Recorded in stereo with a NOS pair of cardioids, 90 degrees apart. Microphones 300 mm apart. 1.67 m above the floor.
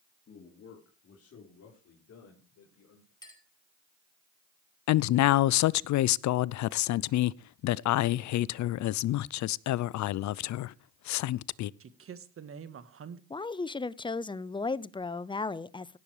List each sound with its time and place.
0.3 s a man speaking: 45° left, 3 m; by 3.1 s 55° left, 7 m
3.2 s a clink: 15° left, 5 m
4.9 s a woman speaking: 70° left, 0.5 m
11.8 s a man speaking: 50° right, 1.5 m
13.3 s a woman speaking: 15° left, 0.6 m